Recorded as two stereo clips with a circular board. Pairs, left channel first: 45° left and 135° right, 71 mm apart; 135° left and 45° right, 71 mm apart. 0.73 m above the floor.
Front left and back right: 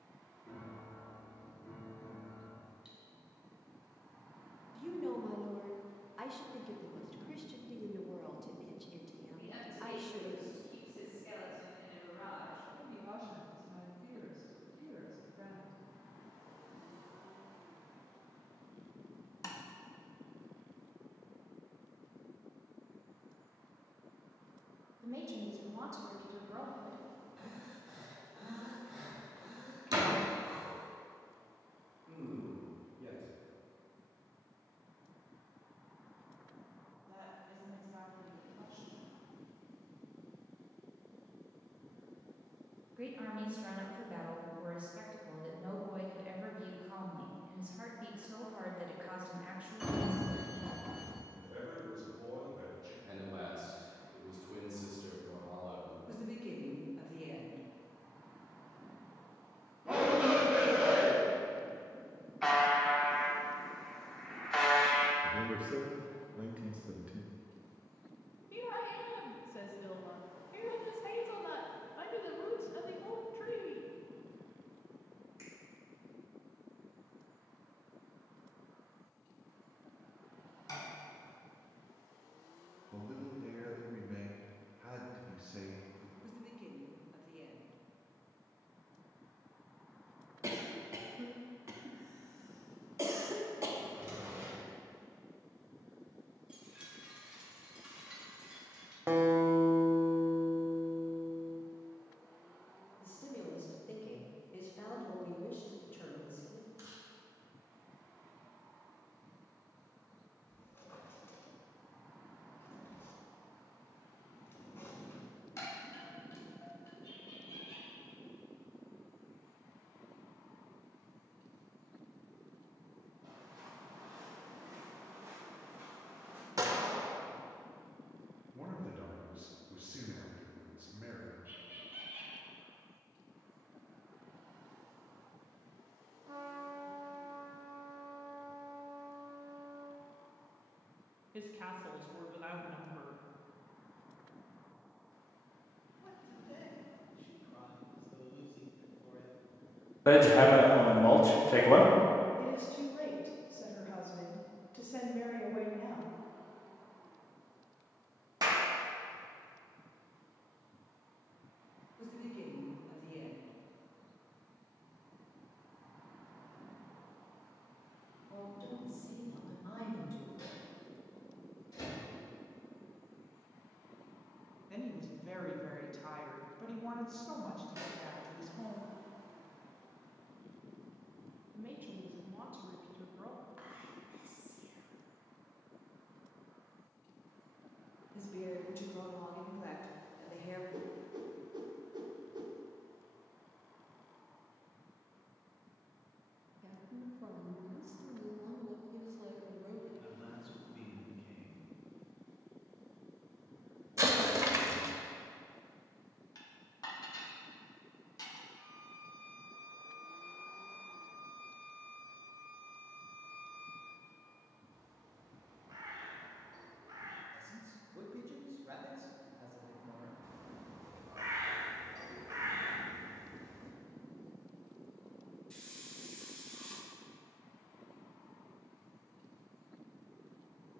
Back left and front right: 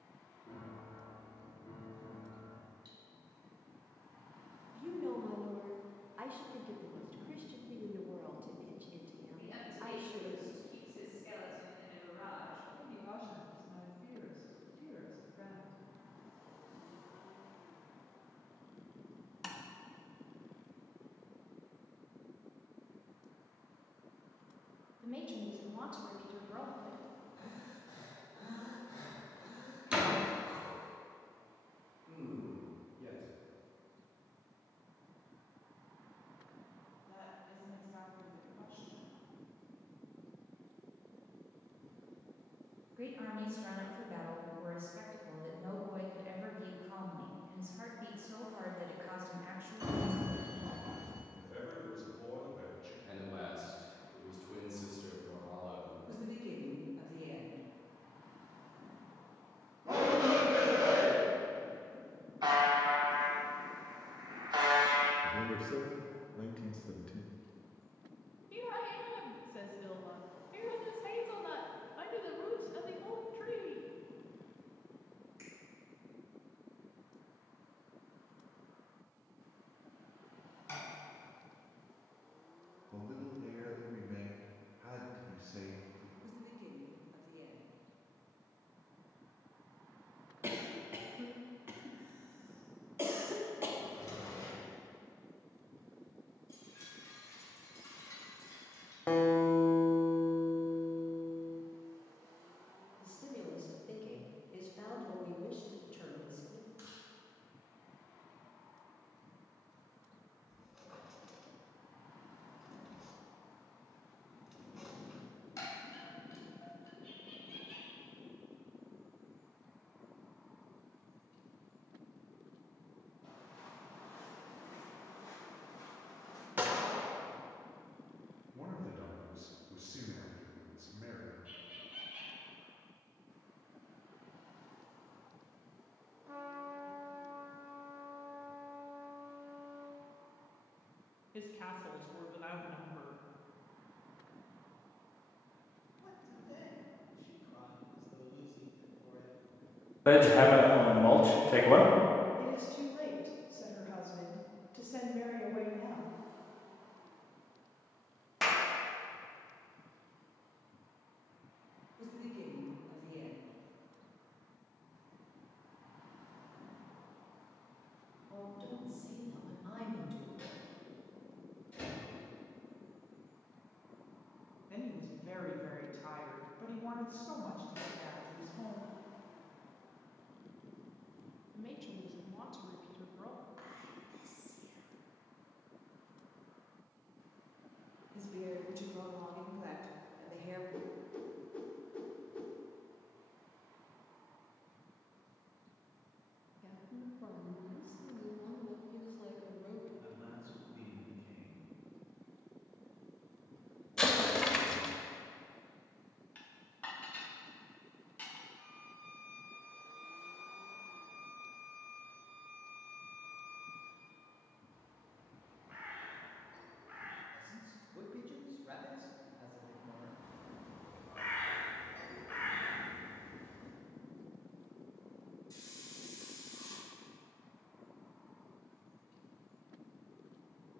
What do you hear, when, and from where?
0.5 s a piano: 105° left, 1.5 m
2.9 s cutlery clinking: 55° right, 1.1 m
4.8 s a woman speaking: 45° right, 0.6 m
9.3 s a woman speaking: 85° left, 1.7 m
12.7 s a woman speaking: 155° right, 1.6 m
19.4 s tapping: 50° left, 0.5 m
25.0 s a woman speaking: 115° right, 0.9 m
27.4 s breathing: 145° left, 2 m
29.9 s a door slam: 115° right, 1.0 m
32.1 s a man speaking: 100° right, 1.7 m
37.0 s a woman speaking: 170° right, 1.0 m
43.0 s a woman speaking: 75° right, 1.0 m
49.8 s a sliding door: 50° right, 0.8 m
51.3 s a man speaking: 140° right, 2 m
53.0 s a man speaking: 130° right, 1.9 m
56.1 s a woman speaking: 55° right, 1.7 m
59.9 s a shout: 60° right, 1.7 m
62.4 s a buzzer: 40° right, 0.8 m
65.2 s a man speaking: 175° right, 0.6 m
68.5 s a woman speaking: 80° left, 0.6 m
75.4 s a finger snap: 95° right, 1.9 m
80.7 s tapping: 75° left, 1.9 m
82.9 s a man speaking: 70° right, 0.7 m
86.2 s a woman speaking: 60° right, 0.7 m
90.4 s a cough: 95° right, 0.8 m
93.8 s a drawer: 170° left, 1.5 m
96.5 s a chime: 155° left, 1.1 m
99.1 s a guitar: 170° right, 0.6 m
103.0 s a man speaking: 80° left, 1.3 m
106.8 s chewing: 95° right, 1.1 m
110.5 s a squeak: 35° left, 0.7 m
115.6 s a chime: 95° left, 1.4 m
117.0 s laughter: 55° left, 2.0 m
123.2 s footsteps: 145° right, 1.8 m; by 126.5 s 160° left, 2 m
126.6 s a gunshot: 100° right, 0.6 m
128.5 s a man speaking: 75° right, 0.8 m
131.4 s laughter: 100° right, 1.1 m
136.3 s a trumpet: 100° right, 0.5 m
141.3 s a woman speaking: straight behind, 0.7 m
146.0 s a man speaking: 105° left, 1.1 m
150.1 s hammering: 85° left, 0.7 m
152.4 s a woman speaking: 95° left, 1.1 m
158.4 s a clap: 135° right, 1.0 m
162.0 s a woman speaking: 15° right, 1.9 m
168.3 s a woman speaking: 40° left, 1.7 m
170.4 s a microwave: 65° left, 2 m
174.7 s a woman speaking: 125° left, 0.8 m
177.8 s a snare drum: 170° right, 0.9 m
181.5 s a woman speaking: 135° right, 0.8 m
183.6 s whispering: 70° right, 1.6 m
188.1 s a woman speaking: 5° right, 0.9 m
190.7 s a whoosh: 150° right, 0.6 m
196.6 s a woman speaking: 165° right, 0.8 m
200.0 s a man speaking: 50° right, 1.2 m
204.0 s an explosion: 145° right, 0.5 m
206.3 s dishes clattering: 70° left, 0.7 m
208.5 s a violin: 100° right, 2 m
214.7 s a bird: 110° right, 0.7 m
217.3 s a man speaking: 105° right, 0.9 m
220.2 s a bird: 165° right, 0.7 m
225.5 s a hiss: 125° left, 0.7 m